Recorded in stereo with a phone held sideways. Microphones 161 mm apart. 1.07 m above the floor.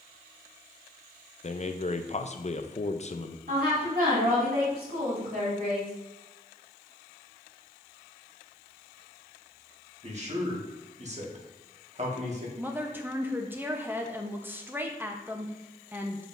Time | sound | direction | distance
1.4 | a man speaking | 45° left (ahead or behind) | 0.5 m
3.5 | a woman speaking | 70° right (ahead or behind) | 3 m
10.0 | a man speaking | 45° right (ahead or behind) | 1.6 m
12.6 | a woman speaking | 10° right (ahead or behind) | 0.9 m